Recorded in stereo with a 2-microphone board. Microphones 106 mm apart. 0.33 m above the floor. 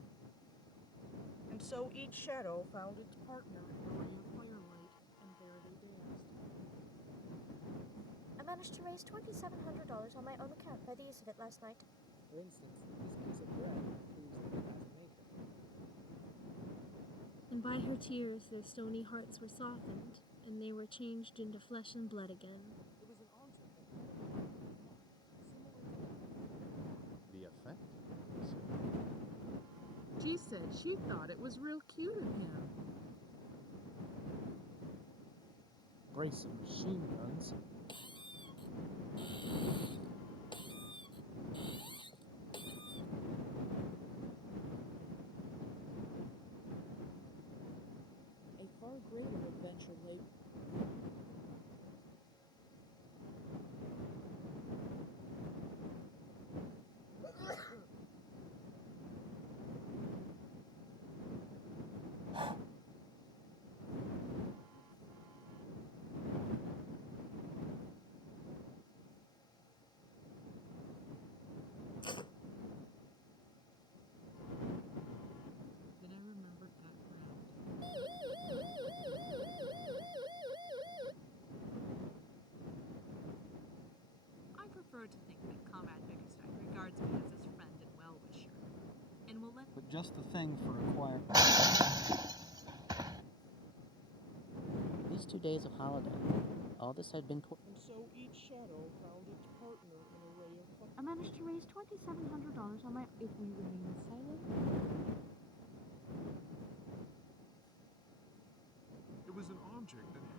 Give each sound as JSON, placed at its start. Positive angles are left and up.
{"t": 1.5, "sound": "a woman speaking", "side_deg": -10}
{"t": 8.4, "sound": "a woman speaking", "side_deg": -30}
{"t": 12.3, "sound": "a man speaking", "side_deg": -55}
{"t": 17.5, "sound": "a woman speaking", "side_deg": 60}
{"t": 23.0, "sound": "a man speaking", "side_deg": 30}
{"t": 27.3, "sound": "a man speaking", "side_deg": -5}
{"t": 30.2, "sound": "a woman speaking", "side_deg": -40}
{"t": 36.1, "sound": "a man speaking", "side_deg": -60}
{"t": 37.9, "sound": "a squeak", "side_deg": 50}
{"t": 48.6, "sound": "a woman speaking", "side_deg": 45}
{"t": 57.2, "sound": "a sneeze", "side_deg": 35}
{"t": 62.3, "sound": "breathing", "side_deg": -60}
{"t": 72.0, "sound": "tape being pulled", "side_deg": 50}
{"t": 76.0, "sound": "a woman speaking", "side_deg": -70}
{"t": 77.8, "sound": "a siren", "side_deg": -45}
{"t": 84.5, "sound": "a woman speaking", "side_deg": -5}
{"t": 89.8, "sound": "a man speaking", "side_deg": 50}
{"t": 91.3, "sound": "breaking glass", "side_deg": -40}
{"t": 95.0, "sound": "a man speaking", "side_deg": 55}
{"t": 97.7, "sound": "a woman speaking", "side_deg": -65}
{"t": 101.0, "sound": "a woman speaking", "side_deg": -10}
{"t": 103.2, "sound": "a woman speaking", "side_deg": -10}
{"t": 109.3, "sound": "a man speaking", "side_deg": -5}